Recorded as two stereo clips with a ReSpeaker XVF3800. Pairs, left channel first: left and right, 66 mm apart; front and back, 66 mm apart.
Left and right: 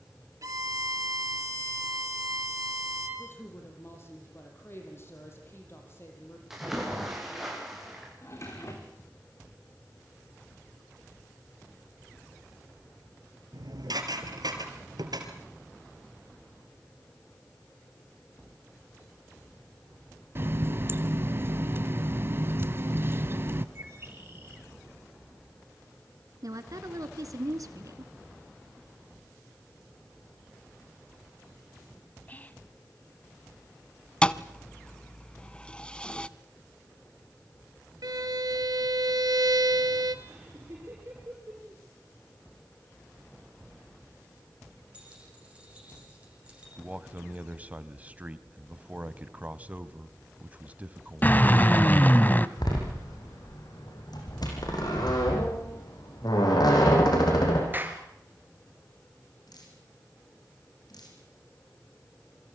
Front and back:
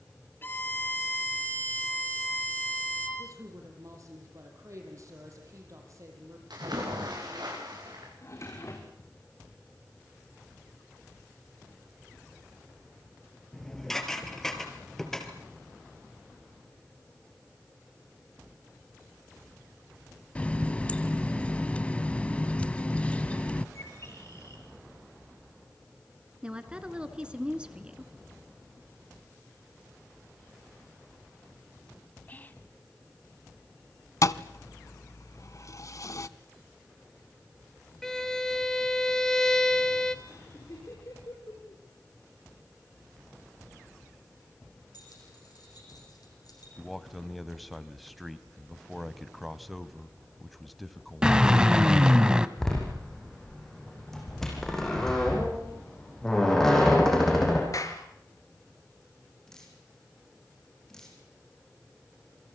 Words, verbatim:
This who would have Mawson but a craven, sir, as if he doth save Now I've got a little piece of news for you. He walked on the other side of the street, and before I could cross over, which was difficult.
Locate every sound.
0.4 s a violin: 55° right, 5.5 m
3.2 s a woman speaking: 140° left, 6.5 m
6.5 s a splash: 175° right, 8.5 m
8.2 s a drawer: 45° left, 5 m
13.5 s dishes clattering: 85° right, 3 m
20.4 s a running tap: 60° right, 1.0 m
23.8 s a bird: 40° right, 4.5 m
26.4 s a woman speaking: 105° right, 2 m
32.3 s whispering: 45° left, 1.4 m
34.2 s a thud: 20° left, 0.7 m
38.0 s a violin: 80° right, 1.3 m
40.2 s laughter: 40° right, 7.5 m
44.9 s keys jangling: 15° right, 8 m
46.8 s a man speaking: 90° right, 1.0 m
51.2 s a drill: 115° left, 0.9 m
52.6 s a door slam: 85° left, 6.5 m
57.7 s a clap: 30° right, 3 m
59.5 s dripping: 85° left, 6 m